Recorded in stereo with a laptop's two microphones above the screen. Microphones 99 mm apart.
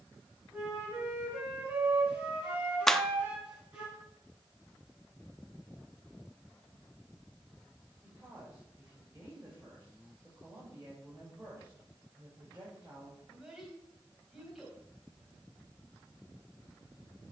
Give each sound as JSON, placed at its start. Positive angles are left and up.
{"t": 0.5, "sound": "a flute", "side_deg": -10, "distance_m": 4.0}
{"t": 2.9, "sound": "a clap", "side_deg": 5, "distance_m": 0.9}
{"t": 8.0, "sound": "a woman speaking", "side_deg": -20, "distance_m": 4.5}
{"t": 13.3, "sound": "a child speaking", "side_deg": -5, "distance_m": 4.0}